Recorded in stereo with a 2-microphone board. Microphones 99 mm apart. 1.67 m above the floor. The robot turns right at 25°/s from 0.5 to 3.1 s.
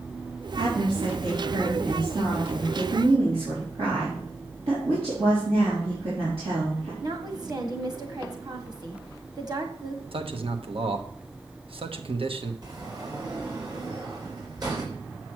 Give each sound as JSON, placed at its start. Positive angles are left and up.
{"t": 0.6, "sound": "a woman speaking", "azimuth_deg": -135, "distance_m": 4.0}
{"t": 7.0, "sound": "a woman speaking", "side_deg": -40, "distance_m": 1.6}
{"t": 10.1, "sound": "a man speaking", "side_deg": -65, "distance_m": 1.1}
{"t": 12.6, "sound": "a sliding door", "side_deg": -40, "distance_m": 3.5}